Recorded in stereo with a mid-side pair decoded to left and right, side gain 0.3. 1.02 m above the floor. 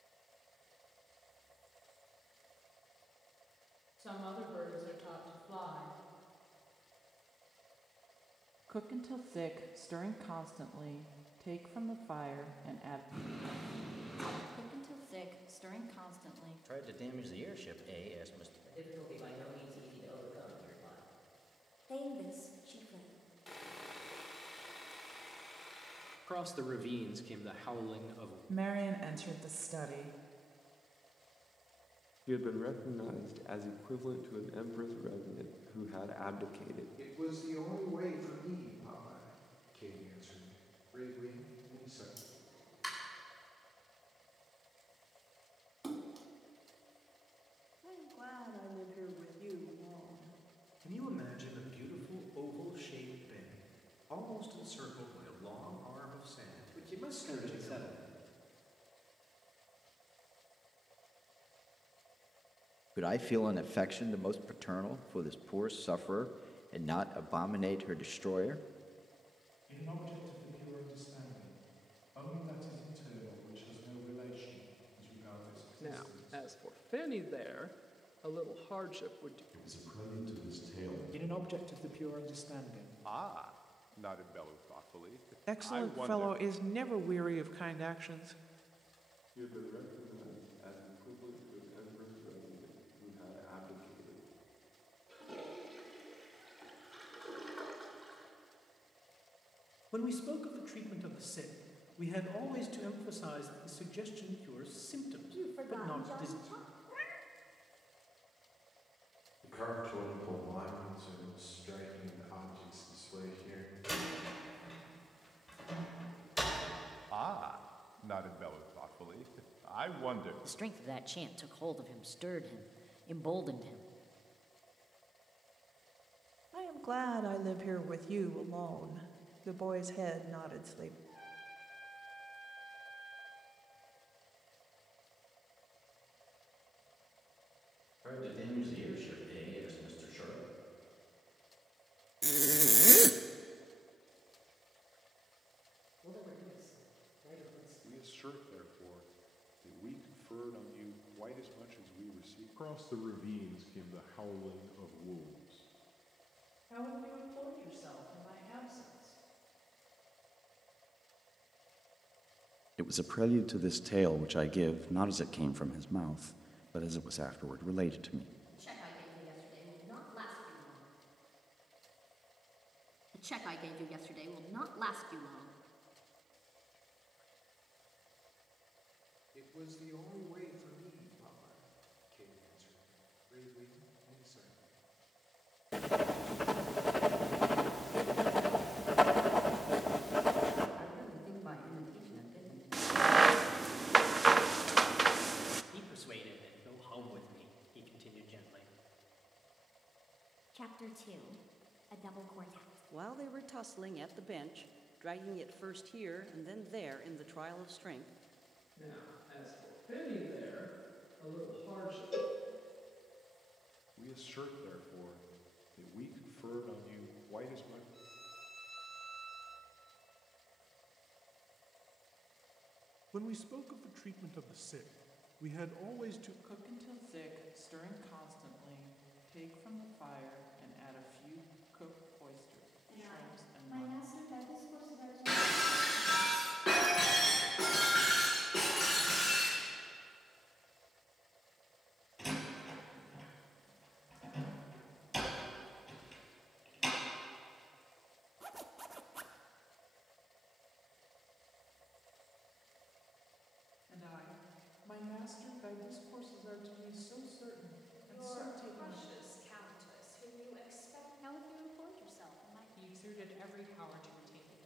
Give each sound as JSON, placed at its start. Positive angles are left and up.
{"t": 4.0, "sound": "a woman speaking", "azimuth_deg": 45, "distance_m": 3.5}
{"t": 8.7, "sound": "a woman speaking", "azimuth_deg": -30, "distance_m": 0.7}
{"t": 13.1, "sound": "footsteps", "azimuth_deg": 5, "distance_m": 4.5}
{"t": 14.5, "sound": "a woman speaking", "azimuth_deg": 10, "distance_m": 1.5}
{"t": 16.6, "sound": "a man speaking", "azimuth_deg": -15, "distance_m": 1.3}
{"t": 18.6, "sound": "a man speaking", "azimuth_deg": 45, "distance_m": 4.5}
{"t": 21.9, "sound": "a woman speaking", "azimuth_deg": 65, "distance_m": 2.5}
{"t": 23.5, "sound": "sawing", "azimuth_deg": 50, "distance_m": 1.4}
{"t": 26.3, "sound": "a man speaking", "azimuth_deg": 5, "distance_m": 1.3}
{"t": 28.5, "sound": "a woman speaking", "azimuth_deg": -50, "distance_m": 0.8}
{"t": 32.3, "sound": "a man speaking", "azimuth_deg": 50, "distance_m": 1.0}
{"t": 37.0, "sound": "a man speaking", "azimuth_deg": 10, "distance_m": 2.5}
{"t": 42.2, "sound": "a pop", "azimuth_deg": 30, "distance_m": 4.0}
{"t": 45.8, "sound": "a splash", "azimuth_deg": -20, "distance_m": 1.5}
{"t": 47.8, "sound": "a woman speaking", "azimuth_deg": 25, "distance_m": 2.5}
{"t": 50.8, "sound": "a man speaking", "azimuth_deg": 50, "distance_m": 2.5}
{"t": 56.8, "sound": "a man speaking", "azimuth_deg": 25, "distance_m": 2.5}
{"t": 63.0, "sound": "a man speaking", "azimuth_deg": 25, "distance_m": 0.6}
{"t": 69.7, "sound": "a man speaking", "azimuth_deg": 60, "distance_m": 5.0}
{"t": 75.8, "sound": "a woman speaking", "azimuth_deg": 15, "distance_m": 0.7}
{"t": 79.5, "sound": "a man speaking", "azimuth_deg": 10, "distance_m": 4.0}
{"t": 81.1, "sound": "a man speaking", "azimuth_deg": 25, "distance_m": 1.5}
{"t": 83.0, "sound": "a man speaking", "azimuth_deg": -15, "distance_m": 0.7}
{"t": 85.5, "sound": "a woman speaking", "azimuth_deg": -40, "distance_m": 0.6}
{"t": 89.3, "sound": "a man speaking", "azimuth_deg": 60, "distance_m": 3.0}
{"t": 95.1, "sound": "a toilet flushing", "azimuth_deg": 15, "distance_m": 3.0}
{"t": 99.9, "sound": "a man speaking", "azimuth_deg": 50, "distance_m": 1.8}
{"t": 105.3, "sound": "a woman speaking", "azimuth_deg": -10, "distance_m": 1.2}
{"t": 106.9, "sound": "a cat meowing", "azimuth_deg": 40, "distance_m": 0.9}
{"t": 109.4, "sound": "a man speaking", "azimuth_deg": 60, "distance_m": 2.5}
{"t": 113.8, "sound": "a door slam", "azimuth_deg": 20, "distance_m": 4.5}
{"t": 117.1, "sound": "a man speaking", "azimuth_deg": -60, "distance_m": 0.8}
{"t": 120.4, "sound": "a man speaking", "azimuth_deg": -5, "distance_m": 0.8}
{"t": 126.5, "sound": "a woman speaking", "azimuth_deg": -50, "distance_m": 0.8}
{"t": 131.1, "sound": "a trumpet", "azimuth_deg": 60, "distance_m": 4.5}
{"t": 138.0, "sound": "a man speaking", "azimuth_deg": 55, "distance_m": 4.0}
{"t": 142.2, "sound": "a zipper", "azimuth_deg": -5, "distance_m": 0.6}
{"t": 146.0, "sound": "a man speaking", "azimuth_deg": 50, "distance_m": 2.5}
{"t": 147.8, "sound": "a man speaking", "azimuth_deg": 10, "distance_m": 1.4}
{"t": 152.6, "sound": "a man speaking", "azimuth_deg": 60, "distance_m": 0.6}
{"t": 156.7, "sound": "a woman speaking", "azimuth_deg": 40, "distance_m": 4.0}
{"t": 162.8, "sound": "a man speaking", "azimuth_deg": -5, "distance_m": 0.5}
{"t": 168.5, "sound": "a woman speaking", "azimuth_deg": 55, "distance_m": 4.5}
{"t": 173.1, "sound": "a woman speaking", "azimuth_deg": -15, "distance_m": 1.6}
{"t": 179.3, "sound": "a man speaking", "azimuth_deg": 20, "distance_m": 3.0}
{"t": 185.7, "sound": "writing", "azimuth_deg": 30, "distance_m": 0.8}
{"t": 190.8, "sound": "a man speaking", "azimuth_deg": 10, "distance_m": 3.0}
{"t": 192.7, "sound": "a crack", "azimuth_deg": -25, "distance_m": 0.5}
{"t": 195.7, "sound": "a man speaking", "azimuth_deg": 50, "distance_m": 1.8}
{"t": 200.5, "sound": "a woman speaking", "azimuth_deg": 40, "distance_m": 1.3}
{"t": 202.9, "sound": "a woman speaking", "azimuth_deg": -40, "distance_m": 0.7}
{"t": 208.8, "sound": "a woman speaking", "azimuth_deg": 60, "distance_m": 5.0}
{"t": 212.1, "sound": "a cowbell", "azimuth_deg": 55, "distance_m": 1.1}
{"t": 214.0, "sound": "a man speaking", "azimuth_deg": 70, "distance_m": 1.3}
{"t": 217.9, "sound": "a violin", "azimuth_deg": 0, "distance_m": 2.5}
{"t": 223.1, "sound": "a man speaking", "azimuth_deg": -45, "distance_m": 0.7}
{"t": 226.4, "sound": "a woman speaking", "azimuth_deg": 15, "distance_m": 1.9}
{"t": 232.9, "sound": "a woman speaking", "azimuth_deg": 65, "distance_m": 2.0}
{"t": 235.2, "sound": "breaking glass", "azimuth_deg": 65, "distance_m": 4.5}
{"t": 242.2, "sound": "a door slam", "azimuth_deg": 0, "distance_m": 4.0}
{"t": 248.4, "sound": "a zipper", "azimuth_deg": -15, "distance_m": 0.9}
{"t": 253.9, "sound": "a woman speaking", "azimuth_deg": 60, "distance_m": 3.0}
{"t": 258.0, "sound": "a woman speaking", "azimuth_deg": 55, "distance_m": 4.0}
{"t": 261.2, "sound": "a woman speaking", "azimuth_deg": 35, "distance_m": 2.5}
{"t": 262.8, "sound": "a woman speaking", "azimuth_deg": 60, "distance_m": 2.0}